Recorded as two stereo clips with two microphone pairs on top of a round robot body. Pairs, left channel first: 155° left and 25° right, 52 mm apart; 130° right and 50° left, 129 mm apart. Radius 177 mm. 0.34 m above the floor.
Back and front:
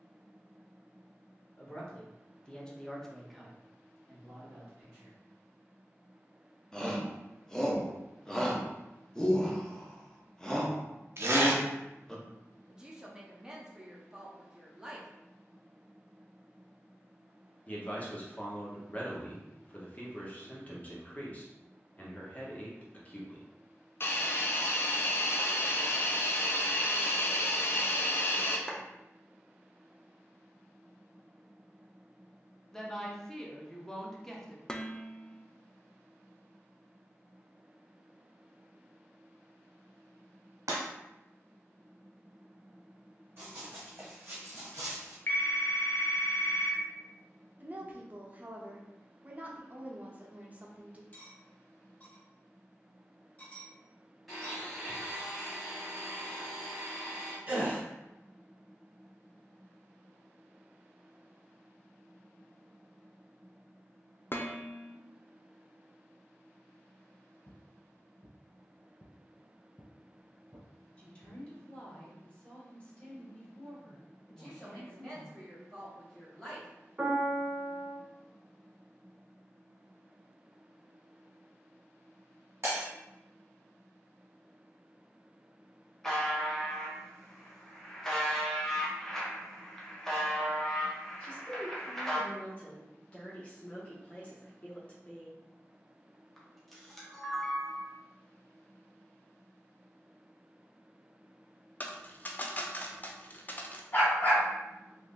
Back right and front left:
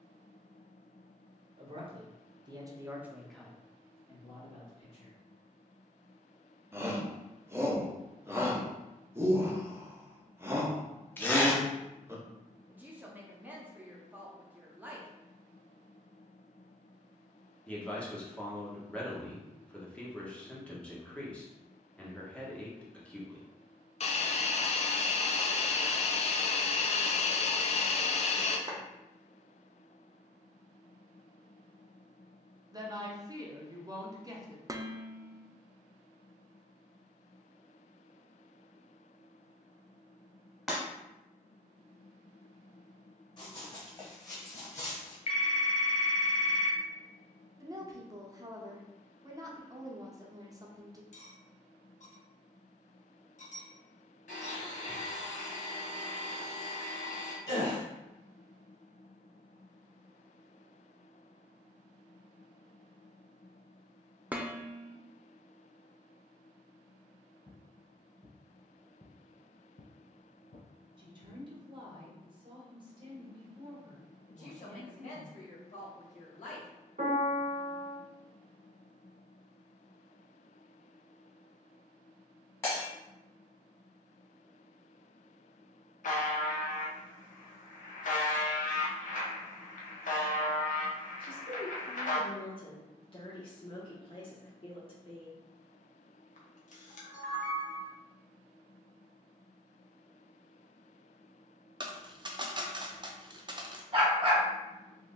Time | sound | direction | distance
1.6 | a man speaking | 85° left | 1.5 m
6.7 | a shout | 85° left | 1.1 m
11.2 | tearing paper | 55° right | 0.8 m
12.7 | a woman speaking | 10° left | 1.1 m
17.7 | a man speaking | 155° left | 1.3 m
24.0 | a hiss | 160° right | 0.5 m
28.7 | a clap | 75° left | 1.0 m
32.7 | a woman speaking | 75° left | 1.0 m
34.7 | dishes clattering | 80° left | 0.5 m
40.7 | breaking glass | 40° right | 1.0 m
43.4 | running footsteps | 70° right | 1.7 m
45.3 | a phone ringing | 155° right | 0.8 m
47.6 | a woman speaking | 10° left | 1.0 m
51.1 | cutlery clinking | 140° right | 1.0 m
54.3 | a blender | 115° right | 1.4 m
57.5 | a gasp | 75° right | 1.9 m
64.3 | dishes clattering | 125° left | 0.6 m
67.5 | footsteps | 135° left | 1.5 m
71.0 | a woman speaking | 90° left | 1.6 m
74.3 | a woman speaking | 120° right | 1.9 m
77.0 | a piano | 40° left | 1.7 m
82.6 | breaking glass | 60° right | 1.4 m
86.0 | a buzzer | 120° right | 0.7 m
91.2 | a woman speaking | 145° right | 1.0 m
96.4 | a camera shutter | 115° right | 0.9 m
101.8 | a dropped coin | 100° left | 0.6 m
103.9 | a dog barking | 105° left | 1.4 m